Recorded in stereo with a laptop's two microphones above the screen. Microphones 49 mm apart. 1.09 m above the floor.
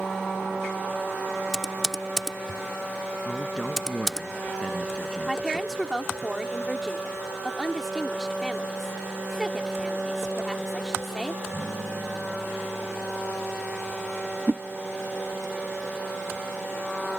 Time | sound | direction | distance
1.5 | typing on a keyboard | 10° left (ahead or behind) | ?
3.2 | a man speaking | 15° left (ahead or behind) | ?
5.3 | a woman speaking | 5° right (ahead or behind) | ?
11.5 | a guitar | 55° left (ahead or behind) | ?
14.5 | a whoosh | 50° right (ahead or behind) | ?